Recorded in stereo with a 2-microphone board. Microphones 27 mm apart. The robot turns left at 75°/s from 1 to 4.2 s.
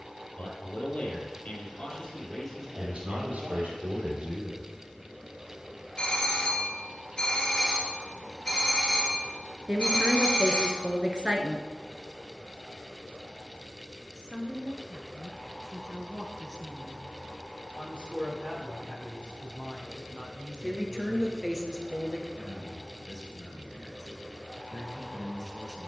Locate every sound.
0.4 s a man speaking: 115° left, 3.5 m; by 3.8 s 90° right, 3.5 m
2.8 s a man speaking: 20° right, 3 m; by 4.7 s 130° right, 3 m
6.0 s a doorbell: 30° left (ahead or behind), 2.5 m
9.7 s a woman speaking: 30° right (ahead or behind), 1.3 m
14.2 s a woman speaking: 30° right (ahead or behind), 1.3 m
17.8 s a man speaking: 40° right (ahead or behind), 3 m
20.6 s a woman speaking: 15° right (ahead or behind), 1.7 m
22.4 s a man speaking: 25° left (ahead or behind), 2 m